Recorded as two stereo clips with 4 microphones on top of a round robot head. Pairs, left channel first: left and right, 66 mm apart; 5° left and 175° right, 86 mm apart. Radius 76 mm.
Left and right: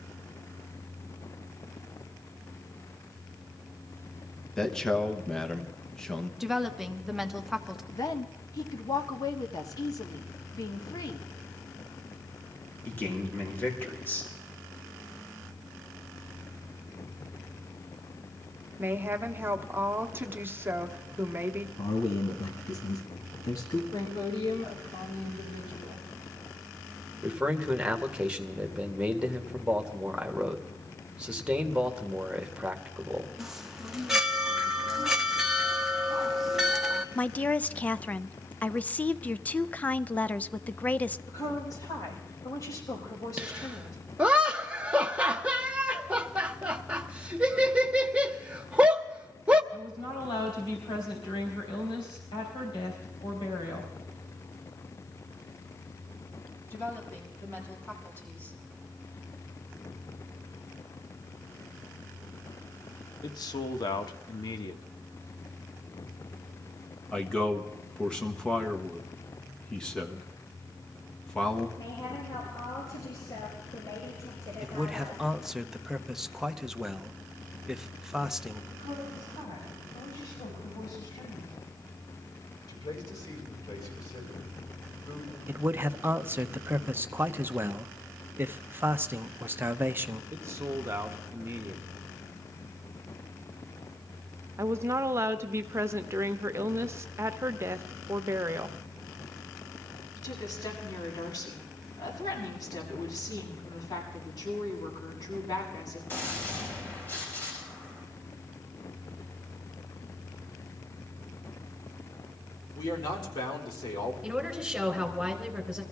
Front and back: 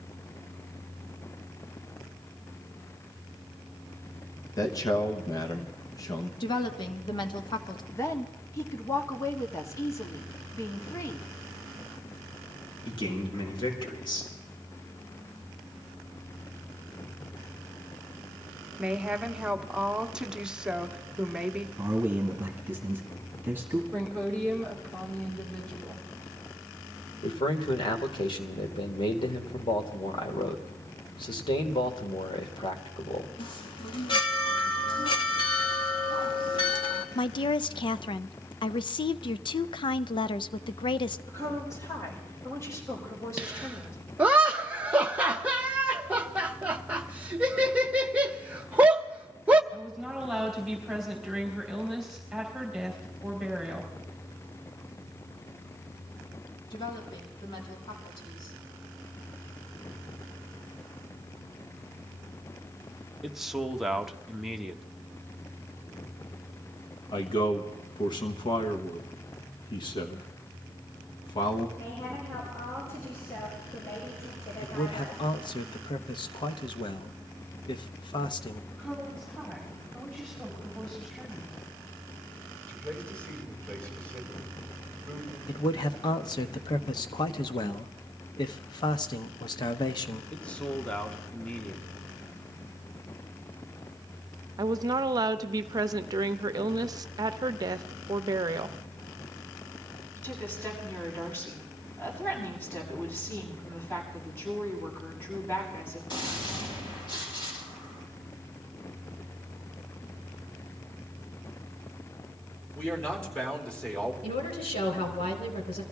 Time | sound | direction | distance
4.6 | a man speaking | 15° left | 1.1 m
6.4 | a woman speaking | 5° right | 1.3 m
7.9 | a woman speaking | 60° left | 1.4 m
12.8 | a man speaking | 30° left | 4 m
18.8 | a woman speaking | 105° right | 1.0 m
21.8 | a man speaking | 120° left | 1.7 m
23.9 | a woman speaking | 80° left | 4 m
27.2 | a man speaking | 15° right | 1.7 m
33.4 | a chime | 5° right | 1.3 m
37.1 | a woman speaking | 25° left | 0.5 m
41.3 | a woman speaking | 60° left | 6 m
43.4 | laughter | 130° right | 0.7 m
49.7 | a woman speaking | 95° left | 4 m
56.7 | a woman speaking | 30° left | 4.5 m
63.2 | a man speaking | 100° left | 1.1 m
67.1 | a man speaking | 15° left | 1.2 m
71.8 | a woman speaking | 60° left | 6 m
74.6 | a man speaking | 5° right | 0.9 m
78.7 | a woman speaking | 85° left | 7 m
82.7 | a man speaking | 80° left | 6 m
85.5 | a man speaking | 30° right | 0.7 m
90.3 | a man speaking | 65° right | 1.0 m
94.6 | a woman speaking | 135° right | 0.7 m
100.2 | a woman speaking | 70° left | 7 m
106.1 | a gunshot | 30° left | 5.5 m
112.7 | a man speaking | 80° left | 4 m
114.2 | a woman speaking | 5° right | 3.5 m